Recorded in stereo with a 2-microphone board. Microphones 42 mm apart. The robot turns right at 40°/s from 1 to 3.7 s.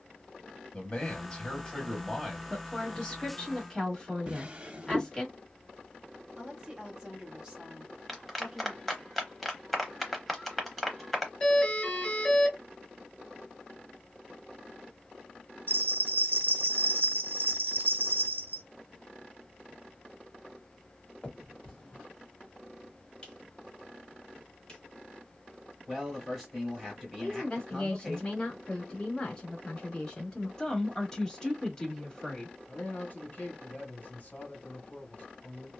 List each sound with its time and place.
0.7 s a man speaking: 135° left, 1.0 m; by 2.4 s 170° right, 1.0 m
2.5 s a woman speaking: 25° left (ahead or behind), 1.3 m; by 5.3 s 20° left (ahead or behind), 1.3 m
4.3 s a drawer: 30° right (ahead or behind), 0.5 m
6.4 s a woman speaking: 20° right (ahead or behind), 1.3 m
8.1 s a clap: 5° left (ahead or behind), 0.8 m
11.4 s a doorbell: 25° left (ahead or behind), 2.5 m
15.7 s a bell: 60° right (ahead or behind), 0.5 m
21.2 s a finger snap: 20° left (ahead or behind), 1.5 m
25.9 s a man speaking: 5° right (ahead or behind), 1.5 m
27.2 s a woman speaking: 20° left (ahead or behind), 1.0 m
30.6 s a woman speaking: 15° left (ahead or behind), 1.3 m
32.7 s a man speaking: 45° left (ahead or behind), 1.4 m